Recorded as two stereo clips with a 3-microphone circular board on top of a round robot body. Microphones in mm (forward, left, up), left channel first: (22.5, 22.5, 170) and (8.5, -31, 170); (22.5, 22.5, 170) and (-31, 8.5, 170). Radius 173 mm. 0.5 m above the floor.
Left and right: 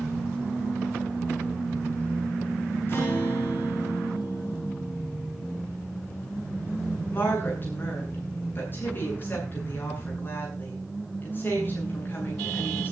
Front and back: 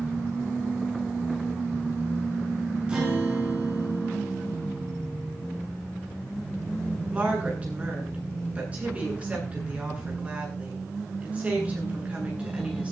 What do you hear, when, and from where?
2.9 s a guitar: 125° left, 9.5 m
7.1 s a woman speaking: 130° left, 9.5 m